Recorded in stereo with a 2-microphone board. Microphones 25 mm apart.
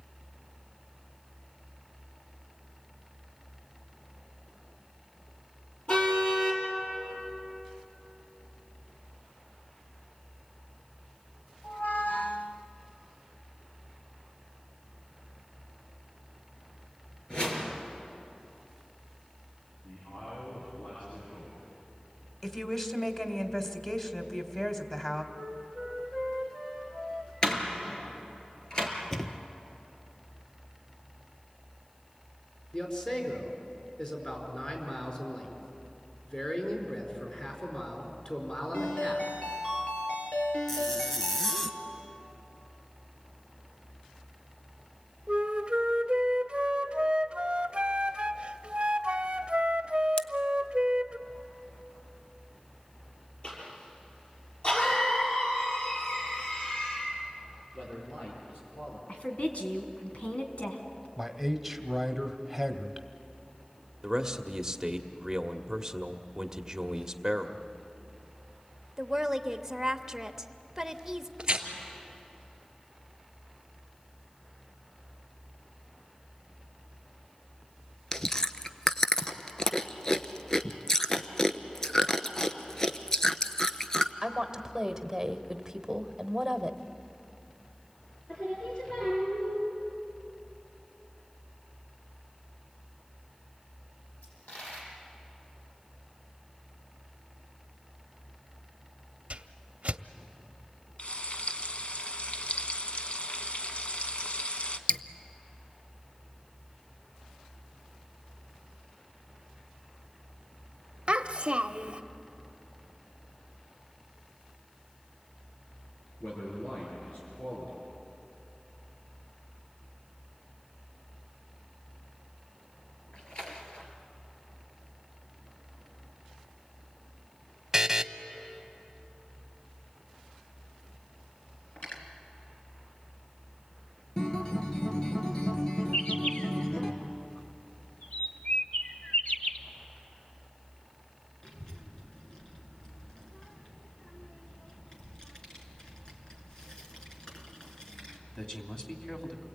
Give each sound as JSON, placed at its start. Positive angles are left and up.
{"t": 5.9, "sound": "a car horn", "side_deg": 50, "distance_m": 4.5}
{"t": 11.6, "sound": "a squeak", "side_deg": 70, "distance_m": 1.2}
{"t": 17.3, "sound": "a whoosh", "side_deg": 40, "distance_m": 5.0}
{"t": 19.8, "sound": "a man speaking", "side_deg": 55, "distance_m": 10.0}
{"t": 22.4, "sound": "a woman speaking", "side_deg": 15, "distance_m": 1.9}
{"t": 25.3, "sound": "a flute", "side_deg": 25, "distance_m": 4.5}
{"t": 27.4, "sound": "a door slam", "side_deg": 30, "distance_m": 4.0}
{"t": 29.1, "sound": "a thud", "side_deg": 15, "distance_m": 1.4}
{"t": 32.7, "sound": "a man speaking", "side_deg": 40, "distance_m": 4.5}
{"t": 38.7, "sound": "a ringtone", "side_deg": 55, "distance_m": 4.0}
{"t": 40.7, "sound": "a zipper", "side_deg": 10, "distance_m": 1.1}
{"t": 45.3, "sound": "a flute", "side_deg": -45, "distance_m": 0.8}
{"t": 50.2, "sound": "a pop", "side_deg": 40, "distance_m": 0.8}
{"t": 53.4, "sound": "a cough", "side_deg": 50, "distance_m": 7.0}
{"t": 57.7, "sound": "a man speaking", "side_deg": 80, "distance_m": 9.5}
{"t": 59.1, "sound": "a woman speaking", "side_deg": 60, "distance_m": 3.5}
{"t": 61.2, "sound": "a man speaking", "side_deg": -5, "distance_m": 1.5}
{"t": 64.0, "sound": "a man speaking", "side_deg": -20, "distance_m": 1.2}
{"t": 69.0, "sound": "a woman speaking", "side_deg": -15, "distance_m": 1.0}
{"t": 71.4, "sound": "tearing paper", "side_deg": -30, "distance_m": 2.5}
{"t": 78.1, "sound": "chewing", "side_deg": 25, "distance_m": 0.9}
{"t": 84.2, "sound": "a woman speaking", "side_deg": -25, "distance_m": 1.2}
{"t": 88.3, "sound": "singing", "side_deg": 35, "distance_m": 8.0}
{"t": 94.2, "sound": "a dropped coin", "side_deg": 75, "distance_m": 7.0}
{"t": 99.3, "sound": "a whoosh", "side_deg": -60, "distance_m": 0.8}
{"t": 101.0, "sound": "frying", "side_deg": 55, "distance_m": 1.1}
{"t": 104.9, "sound": "dripping", "side_deg": 45, "distance_m": 0.5}
{"t": 111.1, "sound": "a child speaking", "side_deg": -50, "distance_m": 0.8}
{"t": 116.2, "sound": "a man speaking", "side_deg": 70, "distance_m": 5.0}
{"t": 123.1, "sound": "a splash", "side_deg": 40, "distance_m": 2.5}
{"t": 127.7, "sound": "a buzzer", "side_deg": -15, "distance_m": 0.8}
{"t": 131.8, "sound": "cutlery clinking", "side_deg": 55, "distance_m": 3.0}
{"t": 134.2, "sound": "a guitar", "side_deg": 25, "distance_m": 2.0}
{"t": 135.9, "sound": "a bird", "side_deg": 70, "distance_m": 1.0}
{"t": 141.4, "sound": "a child speaking", "side_deg": 30, "distance_m": 4.0}
{"t": 148.3, "sound": "a man speaking", "side_deg": 40, "distance_m": 3.0}